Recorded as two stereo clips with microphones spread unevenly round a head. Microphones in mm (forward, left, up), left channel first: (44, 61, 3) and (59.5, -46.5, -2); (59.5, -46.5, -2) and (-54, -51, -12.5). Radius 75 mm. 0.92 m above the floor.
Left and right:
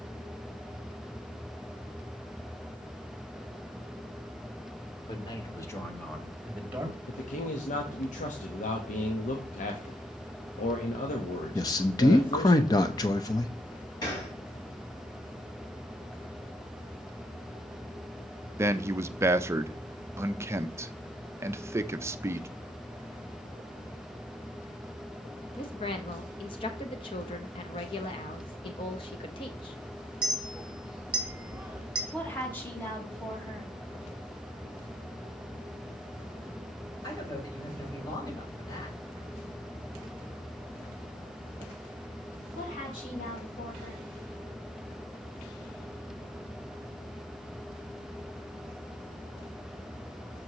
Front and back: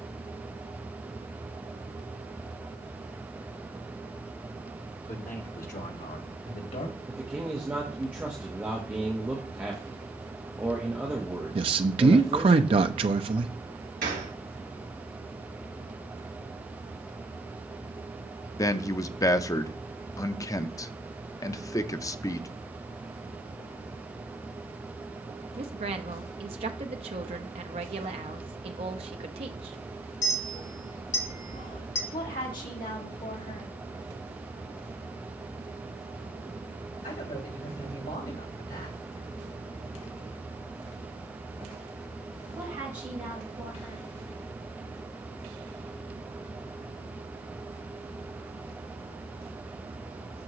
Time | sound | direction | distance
5.1 | a man speaking | 55° left | 1.6 m
7.1 | a man speaking | 105° left | 0.9 m
11.6 | a man speaking | 155° left | 0.6 m
14.0 | a gunshot | 165° left | 2.5 m
18.6 | a man speaking | 40° right | 0.5 m
25.6 | a woman speaking | 145° left | 0.8 m
30.2 | a clink | 5° right | 2.5 m
32.1 | a woman speaking | 25° left | 2.5 m
37.0 | a man speaking | 45° left | 4.5 m
42.5 | a woman speaking | 115° left | 4 m